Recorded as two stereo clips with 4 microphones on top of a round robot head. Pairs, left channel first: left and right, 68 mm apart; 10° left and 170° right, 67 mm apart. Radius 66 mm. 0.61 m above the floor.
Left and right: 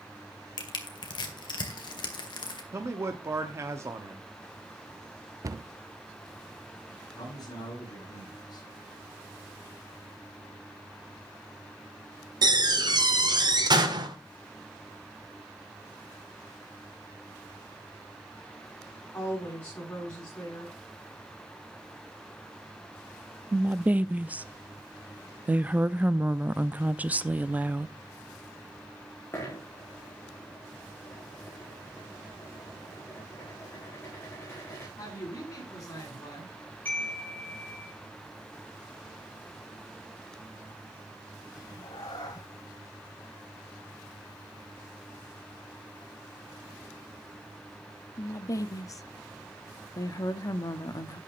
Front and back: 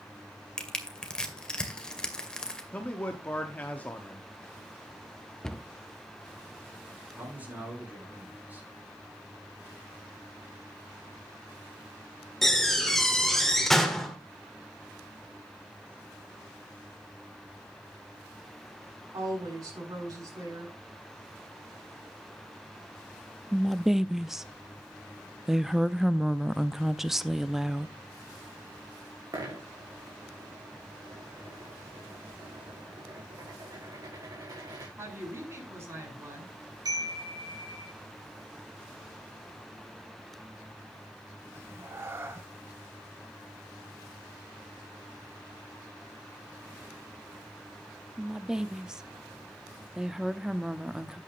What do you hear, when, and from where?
0.6 s crushing: 90° left, 2 m
2.7 s a man speaking: 55° right, 1.3 m
5.4 s a cupboard door: 70° right, 0.9 m
7.2 s a man speaking: 125° left, 7 m
12.4 s a door slam: 75° right, 1.6 m
19.1 s a woman speaking: 155° left, 6.5 m
23.5 s a woman speaking: 95° right, 0.5 m
29.3 s a dropped coin: 150° left, 5 m
35.0 s a woman speaking: 140° left, 8 m
36.9 s a chime: 155° left, 8 m
41.5 s a cat meowing: 135° left, 1.7 m
48.2 s a woman speaking: 110° left, 0.9 m